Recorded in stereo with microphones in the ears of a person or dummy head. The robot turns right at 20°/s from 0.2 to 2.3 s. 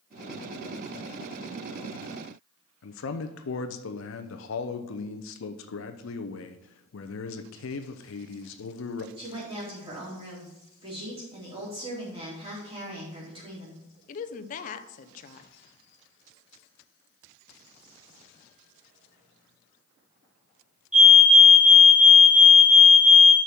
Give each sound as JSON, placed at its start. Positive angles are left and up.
{"t": 2.8, "sound": "a man speaking", "side_deg": 70, "distance_m": 0.8}
{"t": 9.2, "sound": "a woman speaking", "side_deg": -25, "distance_m": 3.5}
{"t": 14.1, "sound": "a woman speaking", "side_deg": 45, "distance_m": 0.7}
{"t": 20.9, "sound": "a fire alarm", "side_deg": -5, "distance_m": 2.5}